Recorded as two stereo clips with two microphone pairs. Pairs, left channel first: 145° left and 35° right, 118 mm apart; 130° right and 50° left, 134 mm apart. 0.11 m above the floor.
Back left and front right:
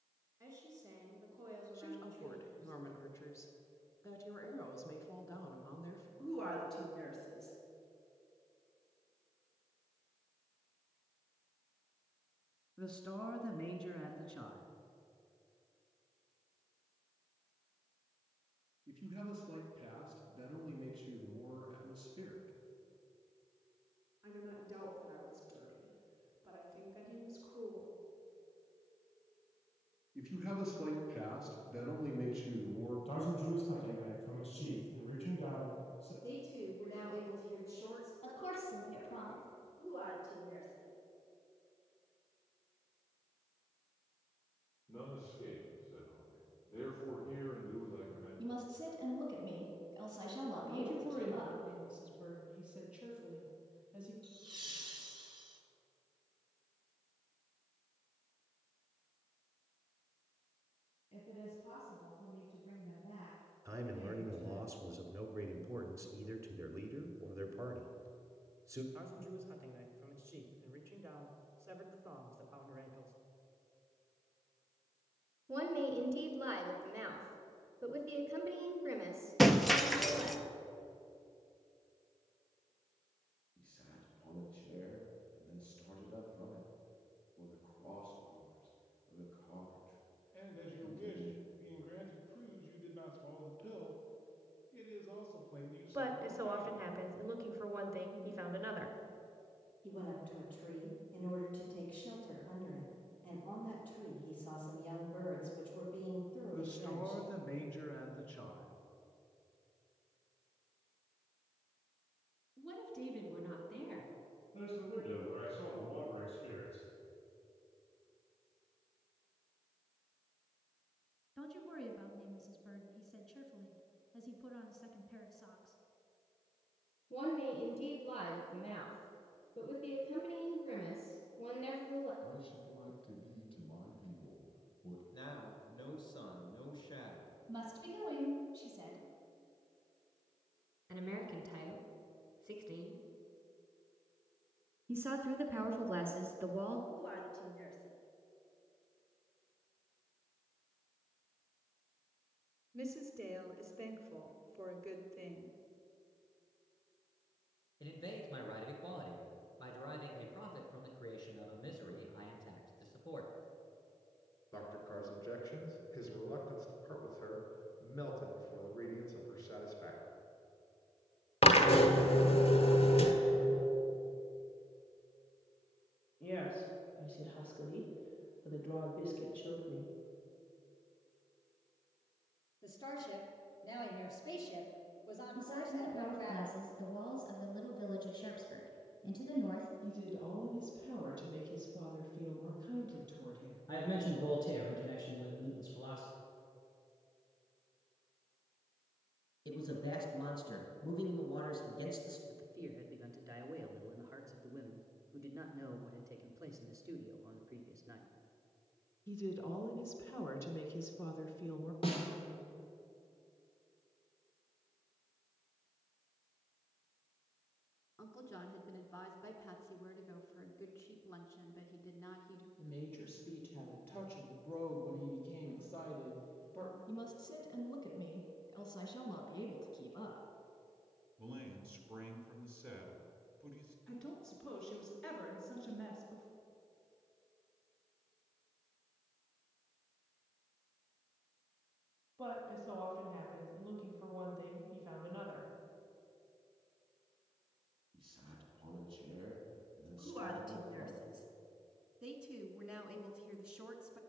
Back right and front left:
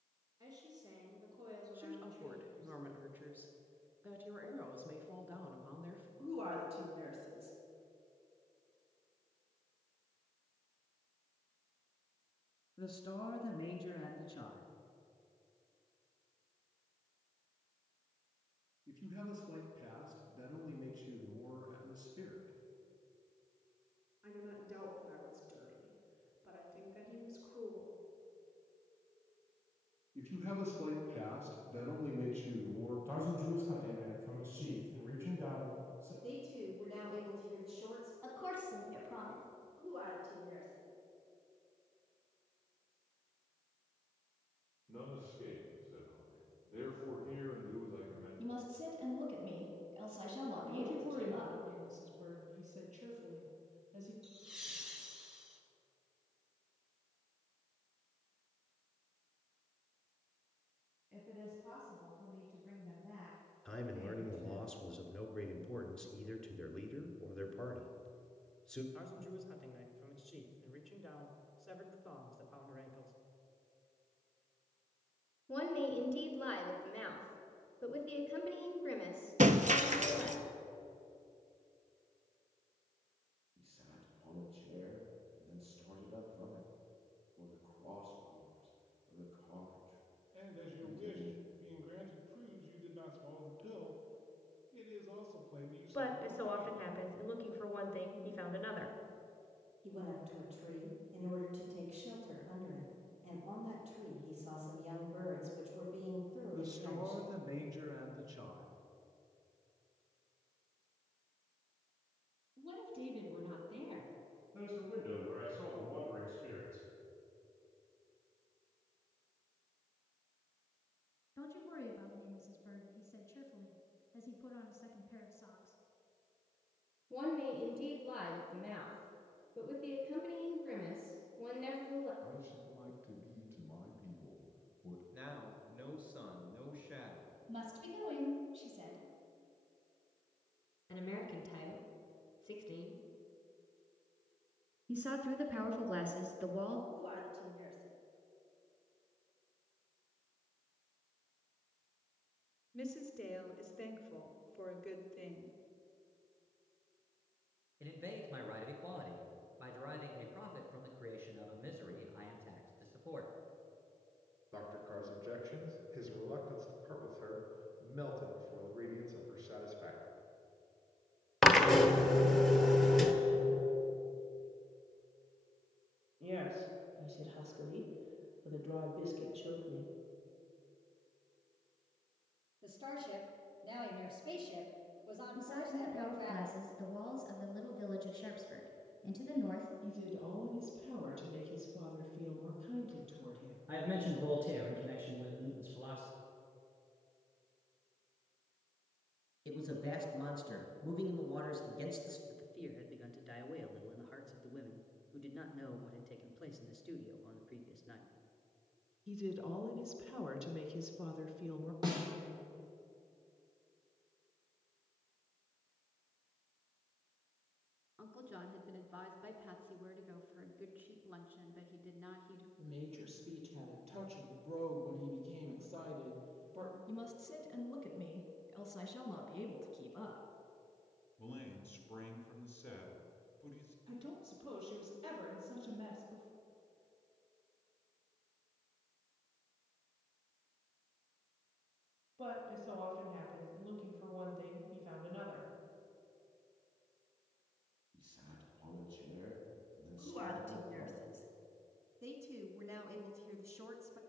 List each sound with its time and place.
0.4 s a woman speaking: 10° left, 1.7 m
1.7 s a woman speaking: 110° left, 1.3 m
6.2 s a woman speaking: 60° left, 2 m
12.8 s a man speaking: 125° right, 1.2 m
18.9 s a man speaking: 5° left, 2.5 m
24.2 s a woman speaking: 5° right, 1.7 m
30.1 s a man speaking: 50° left, 2.5 m
33.0 s a man speaking: 120° left, 3 m
36.2 s a woman speaking: 85° left, 3 m
38.2 s a woman speaking: 130° left, 2.5 m
39.8 s a woman speaking: 85° left, 4 m
44.9 s a man speaking: 80° left, 3.5 m
48.4 s a woman speaking: 20° left, 3 m
50.7 s a woman speaking: 45° left, 3 m
54.2 s laughter: 25° right, 1.6 m
61.1 s a woman speaking: 130° left, 2 m
63.6 s a man speaking: 50° right, 1.2 m
68.9 s a man speaking: 40° right, 1.3 m
75.5 s a woman speaking: 60° right, 1.2 m
79.4 s breaking glass: 55° left, 0.5 m
83.6 s a man speaking: 70° left, 1.8 m
90.3 s a man speaking: 75° left, 2.5 m
95.9 s a woman speaking: 65° right, 1.2 m
99.8 s a woman speaking: 70° left, 4 m
106.5 s a man speaking: 80° left, 1.3 m
112.6 s a woman speaking: 60° left, 2 m
114.5 s a man speaking: 120° left, 3.5 m
121.4 s a woman speaking: 125° right, 1.2 m
127.1 s a woman speaking: 135° left, 3 m
132.2 s a man speaking: 125° left, 2 m
135.1 s a man speaking: 125° left, 1.5 m
137.5 s a woman speaking: 20° left, 2.5 m
140.9 s a woman speaking: 95° right, 1.4 m
144.9 s a woman speaking: 5° right, 1.1 m
146.9 s a woman speaking: 65° left, 2 m
152.7 s a woman speaking: 50° right, 1.2 m
157.8 s a man speaking: 115° left, 1.5 m
164.5 s a man speaking: 100° left, 2 m
171.4 s a drill: 140° left, 0.8 m
176.2 s a woman speaking: 70° left, 2.5 m
182.6 s a woman speaking: 95° left, 2 m
185.3 s a woman speaking: 145° left, 1.4 m
189.8 s a woman speaking: 15° left, 3.5 m
193.7 s a man speaking: 115° left, 1.4 m
199.4 s a man speaking: 145° left, 1.4 m
202.3 s a man speaking: 40° right, 1.1 m
209.1 s a woman speaking: 125° left, 1.1 m
211.8 s a snare drum: 105° left, 2 m
218.0 s a woman speaking: 110° left, 1.2 m
222.6 s a woman speaking: 80° left, 2.5 m
226.9 s a woman speaking: 145° left, 1.7 m
231.2 s a man speaking: 70° right, 1.1 m
233.9 s a woman speaking: 65° left, 1.6 m
242.2 s a woman speaking: 20° left, 3 m
247.9 s a man speaking: 10° left, 2.5 m
250.0 s a woman speaking: 60° right, 1.5 m
252.0 s a woman speaking: 35° left, 1.1 m